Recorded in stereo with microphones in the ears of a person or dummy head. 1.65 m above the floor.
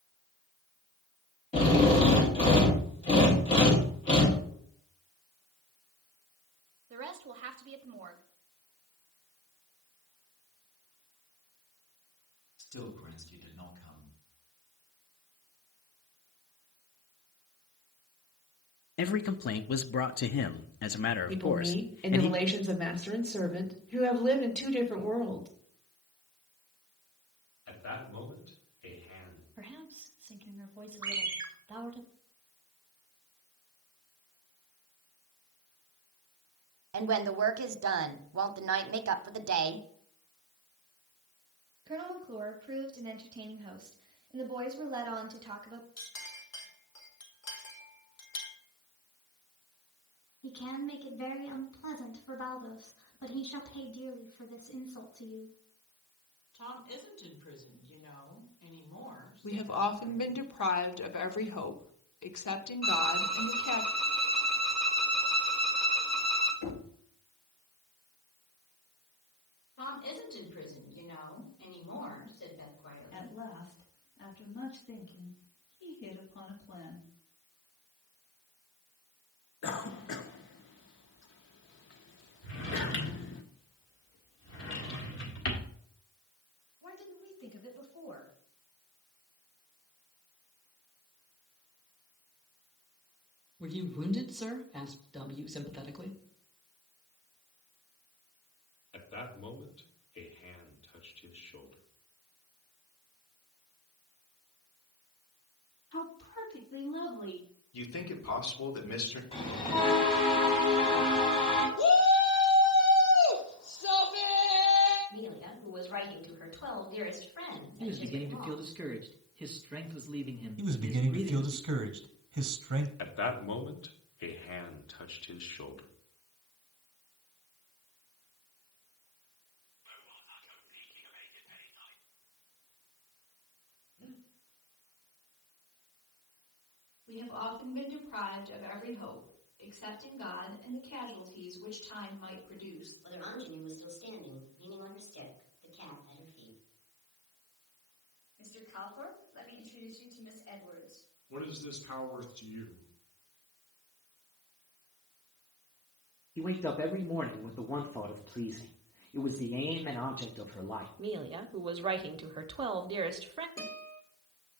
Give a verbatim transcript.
The rest will have to be at the morgue. Still, Grimsby did not come. Every complaint was brought to him as a matter of People course. Meet in and the he... relations of master and servant who have lived in two different worlds. At that moment, a hand. Perhaps, sinking her voice a little, thou art a... And when the work is done, won't the night make up for the day? Colonel McClure proved an entertaining host, and the boys were led on to talk about... He can make it very unpleasant for Baldos, but he shall pay dearly for this insult to you. Tom isn't in prison, you know, anymore. We have often been deprived of every hope, except in God and the cat. Tom isn't in prison, you know, anymore, said Beth quietly. At last, after much thinking, he hit upon a plan. Why didn't we think of it before? Were you wounded, sir? Asked W sympathetically. At that moment, a hand touched his shoulder. How perfectly lovely. You think it possible that Mister Woo! Stop it! Amelia, who was writing to her twelve dearest friends. He was beginning to feel discouraged. His strength was leaving him. He was beginning to feel discouraged. His strength... At that moment, a hand touched his shoulder. We have often been deprived of every hope, except in God and the casualties which time might produce. Mother Ingenue was still standing, leaning on her stick, the cat at her feet. Mister Calthorpe, let me introduce you to Miss Edwards. What is this Haworth to you? He waked up every morning with the one thought of pleasing. It was the aim and object of her life. Amelia, who was writing to her twelve dearest friends.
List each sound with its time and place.
1.5 s a drill: 25° left (ahead or behind), 2 m
6.9 s a woman speaking: 40° right (ahead or behind), 0.8 m
12.6 s a man speaking: 80° left, 3.5 m
19.0 s a man speaking: 45° left (ahead or behind), 0.5 m
21.3 s a woman speaking: 5° left (ahead or behind), 1.4 m
27.7 s a man speaking: 80° left, 3.5 m
29.6 s a woman speaking: 15° right (ahead or behind), 1.5 m
31.0 s a ringtone: 15° right (ahead or behind), 1.1 m
36.9 s a woman speaking: 75° right (ahead or behind), 0.7 m
41.9 s a woman speaking: 25° right (ahead or behind), 1.1 m
46.0 s a clink: 65° left (ahead or behind), 1.6 m
50.4 s a woman speaking: 80° left, 2.5 m
56.5 s a woman speaking: 80° left, 3 m
59.4 s a woman speaking: 85° left, 0.9 m
62.8 s a violin: centre (ahead or behind), 1.6 m
66.6 s knocking: 70° left (ahead or behind), 1.2 m
69.8 s a woman speaking: 70° left (ahead or behind), 4.5 m
73.1 s a woman speaking: 55° left (ahead or behind), 3 m
79.6 s a cough: 55° left (ahead or behind), 1.1 m
82.4 s a drawer: 50° left (ahead or behind), 1.8 m
86.8 s a woman speaking: 85° left, 2.5 m
93.6 s a man speaking: centre (ahead or behind), 1.9 m
98.9 s a man speaking: 30° left (ahead or behind), 2.0 m
105.9 s a woman speaking: 55° left (ahead or behind), 3.5 m
107.7 s a man speaking: 70° left (ahead or behind), 1.7 m
109.3 s a bell: 25° left (ahead or behind), 3 m
111.8 s a shout: 85° left, 1.0 m
115.1 s a woman speaking: 80° left, 4 m
117.8 s a man speaking: 10° right (ahead or behind), 2 m
120.6 s a man speaking: 50° right (ahead or behind), 0.7 m
123.0 s a man speaking: 60° left (ahead or behind), 1.1 m
129.8 s whispering: 15° left (ahead or behind), 2 m
134.0 s breathing: 80° left, 4 m
137.1 s a woman speaking: 75° left (ahead or behind), 4 m
143.0 s a woman speaking: 80° left, 5.5 m
148.4 s a woman speaking: 75° left (ahead or behind), 4.5 m
151.3 s a man speaking: 80° left, 3 m
156.4 s a man speaking: 10° left (ahead or behind), 0.9 m
161.0 s a woman speaking: 20° right (ahead or behind), 0.6 m
163.6 s a guitar: 15° left (ahead or behind), 2 m